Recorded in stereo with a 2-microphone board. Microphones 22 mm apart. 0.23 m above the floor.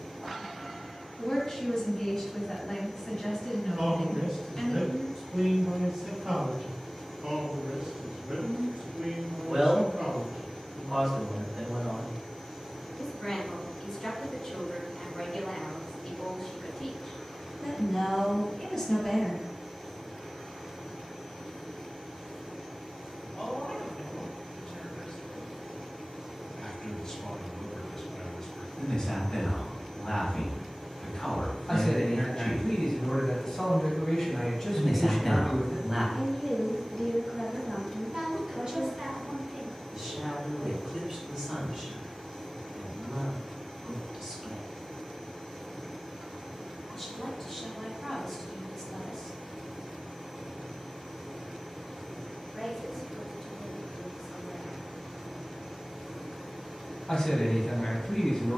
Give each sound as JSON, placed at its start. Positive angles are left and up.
{"t": 1.2, "sound": "a woman speaking", "side_deg": 10, "distance_m": 1.7}
{"t": 3.7, "sound": "a man speaking", "side_deg": -35, "distance_m": 1.6}
{"t": 7.2, "sound": "a man speaking", "side_deg": -30, "distance_m": 1.4}
{"t": 9.4, "sound": "a man speaking", "side_deg": -20, "distance_m": 1.9}
{"t": 12.9, "sound": "a woman speaking", "side_deg": 20, "distance_m": 1.8}
{"t": 17.6, "sound": "a woman speaking", "side_deg": 30, "distance_m": 1.6}
{"t": 23.3, "sound": "a woman speaking", "side_deg": 30, "distance_m": 1.7}
{"t": 26.6, "sound": "a man speaking", "side_deg": 25, "distance_m": 1.1}
{"t": 28.8, "sound": "a man speaking", "side_deg": 30, "distance_m": 1.9}
{"t": 31.7, "sound": "a man speaking", "side_deg": 20, "distance_m": 1.4}
{"t": 34.8, "sound": "a man speaking", "side_deg": -10, "distance_m": 0.9}
{"t": 36.1, "sound": "a woman speaking", "side_deg": 15, "distance_m": 1.3}
{"t": 38.1, "sound": "a woman speaking", "side_deg": -40, "distance_m": 1.9}
{"t": 39.9, "sound": "a woman speaking", "side_deg": -25, "distance_m": 1.8}
{"t": 46.9, "sound": "a woman speaking", "side_deg": 15, "distance_m": 1.7}
{"t": 52.5, "sound": "a woman speaking", "side_deg": 0, "distance_m": 1.1}
{"t": 57.1, "sound": "a man speaking", "side_deg": 45, "distance_m": 1.5}